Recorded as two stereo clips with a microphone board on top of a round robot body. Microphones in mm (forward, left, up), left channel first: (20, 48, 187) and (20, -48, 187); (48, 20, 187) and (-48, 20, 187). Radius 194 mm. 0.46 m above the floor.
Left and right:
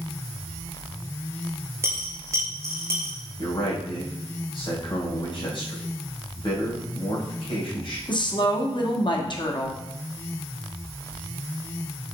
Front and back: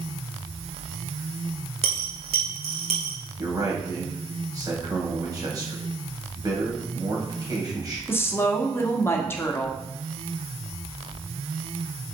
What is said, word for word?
You're right, Dick, said Colonel Winchester. Bitter mortification. The slow little mud turtle.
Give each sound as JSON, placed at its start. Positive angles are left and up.
{"t": 1.8, "sound": "a dropped coin", "azimuth_deg": -155, "distance_m": 1.6}
{"t": 3.4, "sound": "a man speaking", "azimuth_deg": 125, "distance_m": 3.0}
{"t": 8.1, "sound": "a woman speaking", "azimuth_deg": 65, "distance_m": 1.8}